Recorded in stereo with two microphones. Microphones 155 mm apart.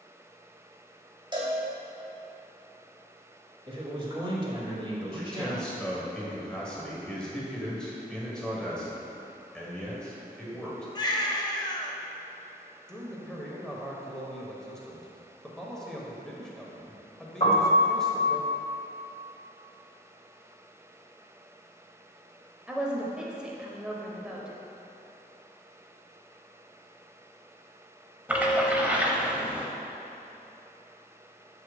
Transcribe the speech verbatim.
If it was going to enter the English channel. Pretense of incapacity is impudent in its audacity, and yet it worked. During the period of our colonial existence, the policy of the British government had been to suppress the growth. I wasn't a bit sick coming over in the boat.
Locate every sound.
1.3 s a cowbell: 30° right (ahead or behind), 1.4 m
3.7 s a man speaking: 30° right (ahead or behind), 1.2 m
5.0 s a man speaking: 5° left (ahead or behind), 1.1 m
10.9 s a baby crying: 25° left (ahead or behind), 0.6 m
12.9 s a man speaking: 5° left (ahead or behind), 0.9 m
17.4 s a piano: 40° left (ahead or behind), 1.5 m
22.7 s a woman speaking: 5° right (ahead or behind), 0.9 m
28.3 s a splash: 10° right (ahead or behind), 0.7 m